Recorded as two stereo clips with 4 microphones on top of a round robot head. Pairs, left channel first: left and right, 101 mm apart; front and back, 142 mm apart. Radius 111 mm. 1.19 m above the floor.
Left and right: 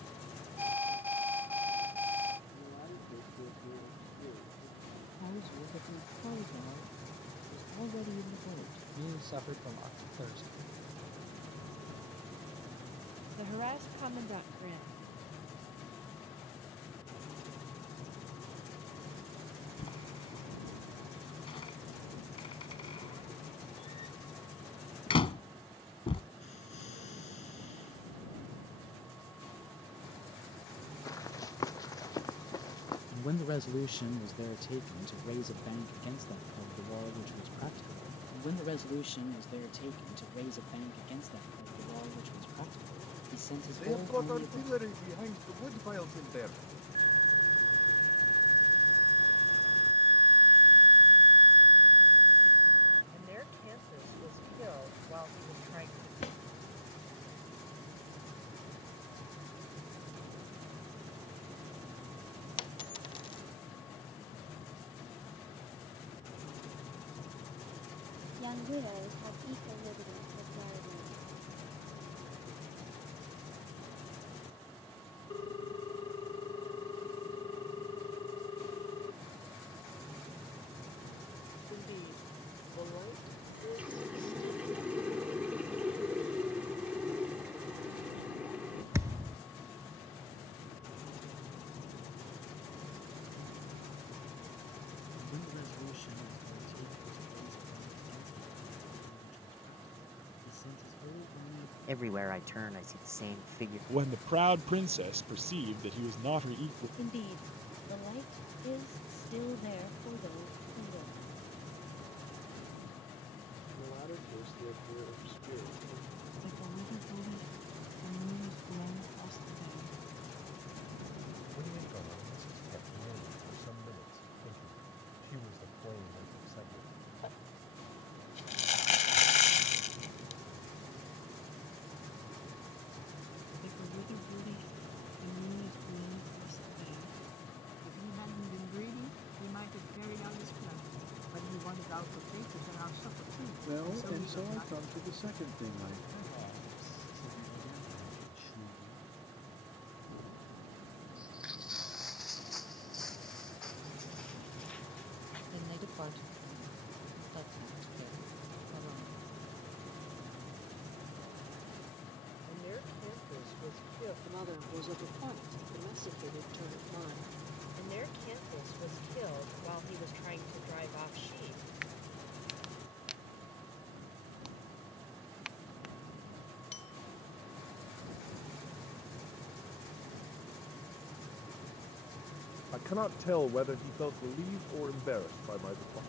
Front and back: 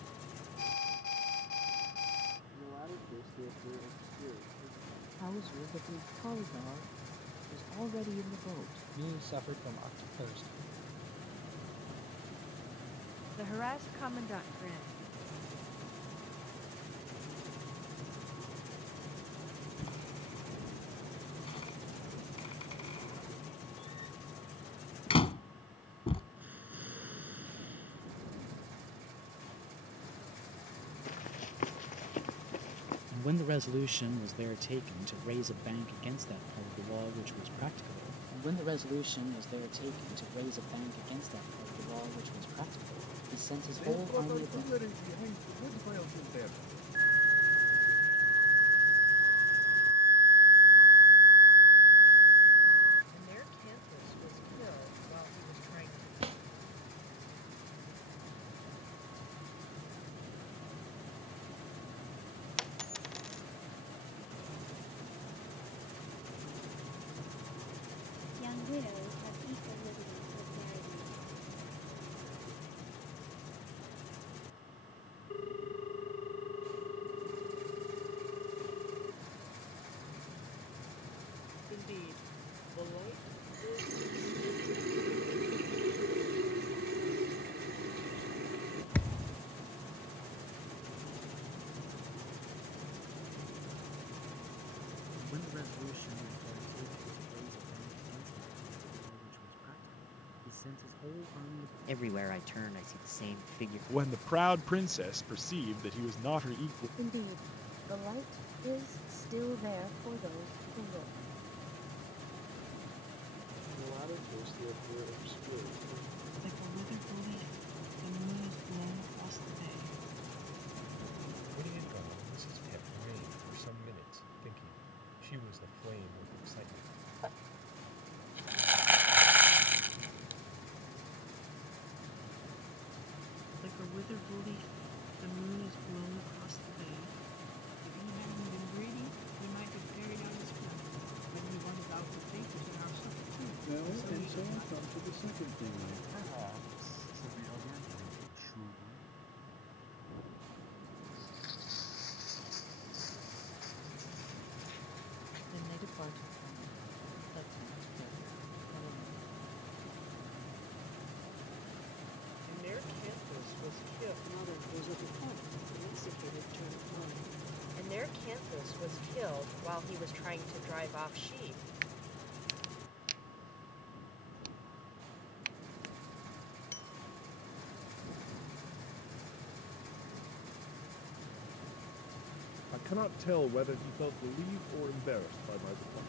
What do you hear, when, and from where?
0.6 s an alarm: 20° right
2.5 s a man speaking: 115° left
5.2 s a woman speaking: 85° left
8.9 s a man speaking: 130° right
13.4 s a woman speaking: 85° right
19.8 s a door slam: 55° left
26.4 s an explosion: 105° left
31.1 s running footsteps: 35° left; by 33.0 s 40° left
33.1 s a man speaking: 145° left
38.3 s a man speaking: 125° left
43.8 s a man speaking: 5° left
47.0 s a flute: 105° right
53.1 s a woman speaking: 25° right
56.2 s a drawer: 130° left
62.6 s a dropped coin: 85° left
68.4 s a woman speaking: 50° right
75.3 s a ringtone: 45° left
81.7 s a woman speaking: 45° left
83.5 s a running tap: 170° right
88.9 s a thud: 70° right
95.2 s a man speaking: 105° left
101.9 s a man speaking: 25° right
103.9 s a man speaking: 90° right
107.0 s a woman speaking: 115° left
113.7 s a man speaking: 130° left
116.4 s a woman speaking: 145° left
121.5 s a man speaking: 160° left
127.2 s crumpling: 105° left
133.6 s a woman speaking: 95° left
137.8 s a woman speaking: 30° left
143.7 s a man speaking: 40° right
146.1 s a man speaking: 110° left
151.1 s footsteps: 10° right; by 155.4 s 15° left
155.5 s a woman speaking: 55° right
162.5 s a woman speaking: 150° left
164.2 s a woman speaking: 50° right
167.8 s a woman speaking: 95° left
171.8 s a crack: 175° right
176.7 s a bell: 75° left
182.7 s a man speaking: 20° left